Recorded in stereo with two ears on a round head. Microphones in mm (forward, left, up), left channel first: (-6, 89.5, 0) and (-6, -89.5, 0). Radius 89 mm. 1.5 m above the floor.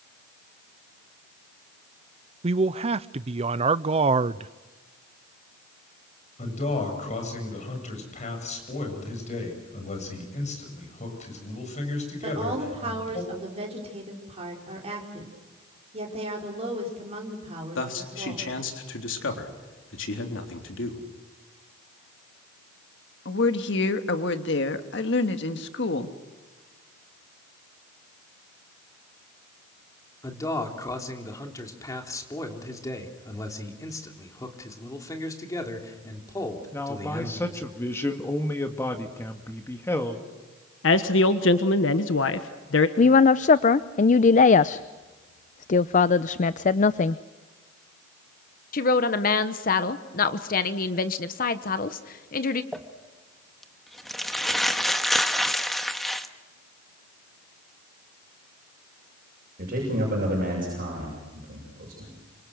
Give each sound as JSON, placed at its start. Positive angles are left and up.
{"t": 2.4, "sound": "a man speaking", "side_deg": -30, "distance_m": 0.6}
{"t": 6.4, "sound": "a man speaking", "side_deg": 40, "distance_m": 7.5}
{"t": 12.2, "sound": "a woman speaking", "side_deg": -35, "distance_m": 5.5}
{"t": 17.8, "sound": "a man speaking", "side_deg": 75, "distance_m": 3.5}
{"t": 23.2, "sound": "a woman speaking", "side_deg": 65, "distance_m": 1.8}
{"t": 30.2, "sound": "a man speaking", "side_deg": 20, "distance_m": 3.0}
{"t": 36.7, "sound": "a man speaking", "side_deg": 15, "distance_m": 1.7}
{"t": 40.8, "sound": "a man speaking", "side_deg": 70, "distance_m": 1.3}
{"t": 43.0, "sound": "a woman speaking", "side_deg": 40, "distance_m": 0.6}
{"t": 48.7, "sound": "a woman speaking", "side_deg": 45, "distance_m": 1.1}
{"t": 52.7, "sound": "crumpling", "side_deg": 0, "distance_m": 1.2}
{"t": 59.6, "sound": "a man speaking", "side_deg": -45, "distance_m": 7.5}